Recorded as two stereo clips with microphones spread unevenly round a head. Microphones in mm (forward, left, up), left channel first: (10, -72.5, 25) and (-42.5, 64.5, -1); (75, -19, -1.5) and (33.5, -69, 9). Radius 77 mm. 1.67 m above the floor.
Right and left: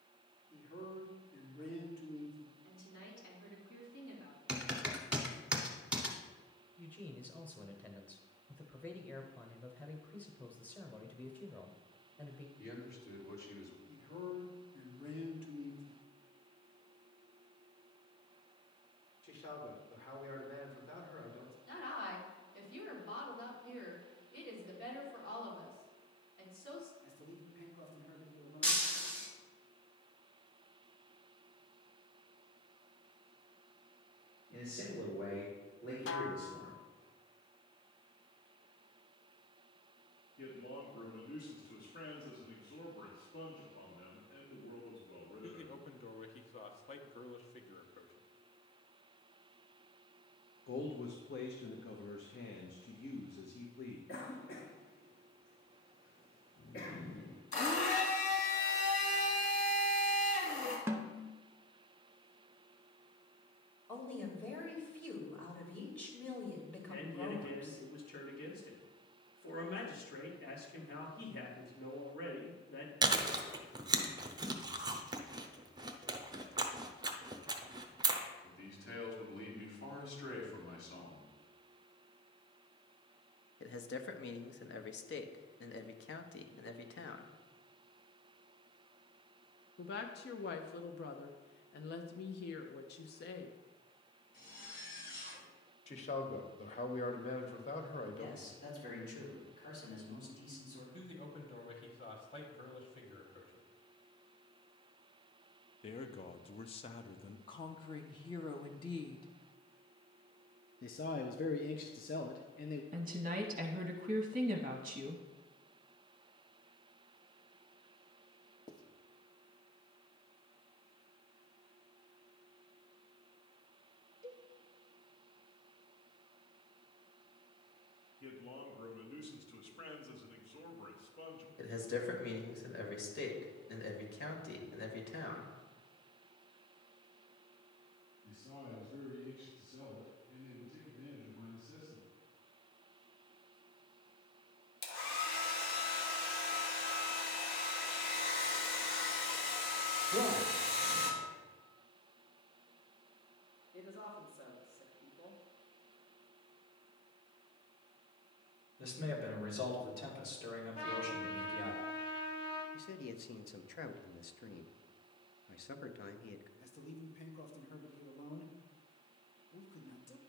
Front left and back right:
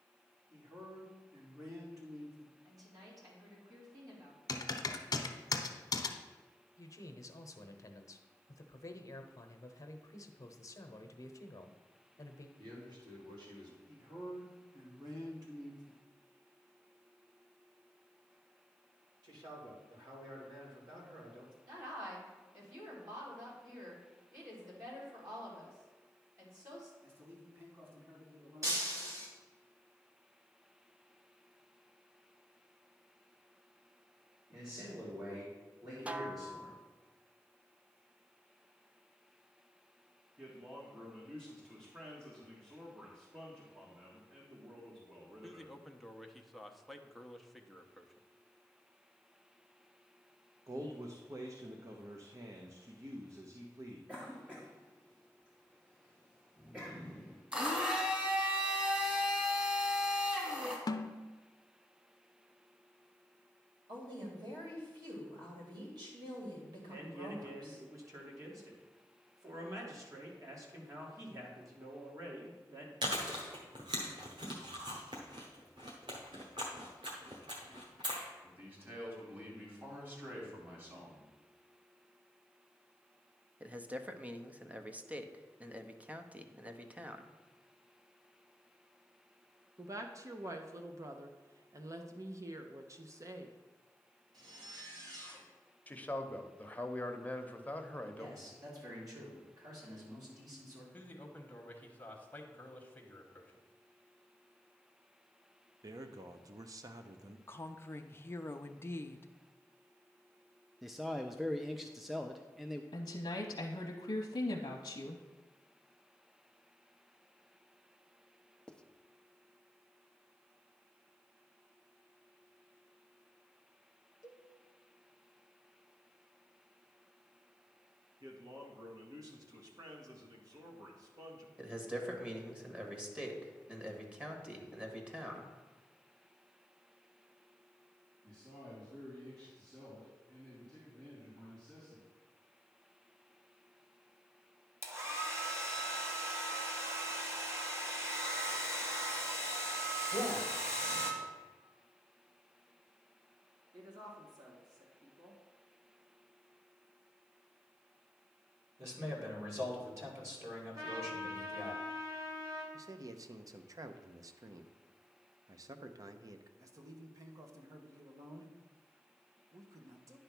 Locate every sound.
0.5 s a man speaking: 105° right, 4 m
2.6 s a woman speaking: 100° right, 4 m
4.5 s typing on a keyboard: 30° left, 1.0 m
6.8 s a man speaking: 10° left, 0.9 m
12.6 s a man speaking: 135° right, 2 m
13.9 s a man speaking: 120° right, 2 m
19.2 s a man speaking: 120° right, 3 m
21.7 s a woman speaking: 95° right, 3.5 m
27.0 s a man speaking: 80° right, 4 m
28.6 s breaking glass: 140° right, 1.6 m
34.5 s a man speaking: 90° right, 3 m
36.1 s a snare drum: 55° right, 0.6 m
40.4 s a man speaking: 75° right, 1.5 m
45.4 s a man speaking: 50° right, 0.8 m
50.7 s a man speaking: 90° right, 0.9 m
54.1 s a cough: 60° right, 1.2 m
57.5 s a blender: 70° right, 2.5 m
60.9 s a snare drum: 30° left, 0.5 m
63.9 s a woman speaking: 145° right, 2 m
66.9 s a man speaking: 90° right, 2.5 m
73.0 s chewing: 175° left, 0.7 m
78.4 s a man speaking: 80° right, 3.5 m
83.6 s a man speaking: 60° right, 0.8 m
89.8 s a woman speaking: 85° right, 0.6 m
94.3 s a zipper: 130° right, 3 m
95.9 s a man speaking: 20° right, 1.0 m
98.2 s a man speaking: 105° right, 4 m
100.9 s a man speaking: 25° right, 1.2 m
105.8 s a man speaking: 110° right, 0.7 m
107.5 s a woman speaking: 5° right, 0.5 m
110.8 s a man speaking: 45° right, 0.5 m
112.9 s a woman speaking: 50° left, 0.7 m
118.7 s writing: 35° right, 0.6 m
124.2 s a cowbell: 70° left, 0.7 m
128.2 s a man speaking: 115° right, 1.7 m
131.6 s a man speaking: 65° right, 1.8 m
138.2 s a man speaking: 125° right, 3 m
144.8 s a hair dryer: 85° right, 1.4 m
150.1 s a man speaking: 175° left, 1.6 m
153.7 s a woman speaking: 115° right, 2 m
158.8 s a man speaking: 90° right, 3 m
160.7 s a trumpet: 120° right, 2.5 m
162.7 s a man speaking: 95° right, 0.7 m
166.6 s a man speaking: 105° right, 1.0 m